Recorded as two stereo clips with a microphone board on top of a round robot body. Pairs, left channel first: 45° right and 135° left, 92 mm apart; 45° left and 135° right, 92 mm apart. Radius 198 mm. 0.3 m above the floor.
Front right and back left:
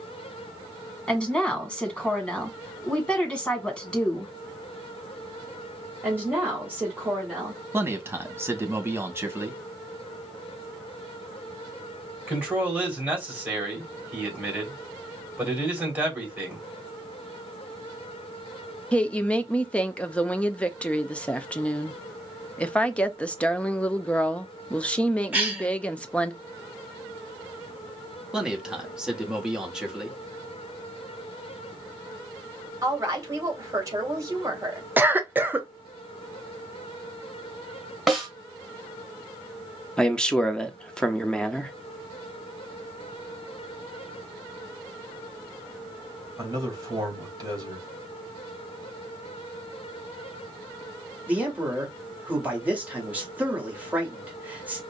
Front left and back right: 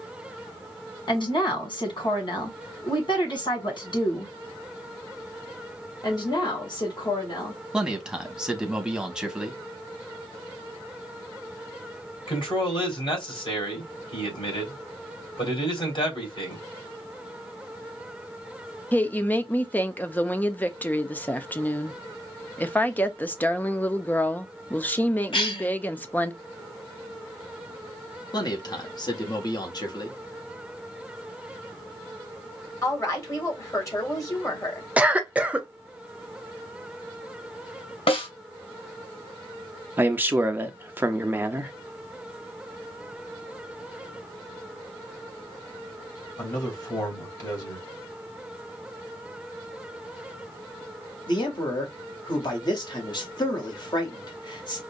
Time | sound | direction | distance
1.1 | a woman speaking | 35° left | 2.5 m
6.0 | a woman speaking | 65° left | 2.5 m
7.7 | a man speaking | 150° left | 1.5 m
12.3 | a man speaking | 65° left | 3.5 m
18.9 | a woman speaking | 10° left | 0.8 m
25.3 | a cough | 65° left | 2.5 m
28.3 | a man speaking | 55° left | 1.8 m
32.8 | a woman speaking | 90° left | 2.5 m
35.0 | a cough | 170° left | 1.1 m
38.1 | a snare drum | 45° left | 2 m
40.0 | a man speaking | 110° right | 1.0 m
46.4 | a man speaking | 90° left | 3 m
51.3 | a man speaking | 65° left | 2 m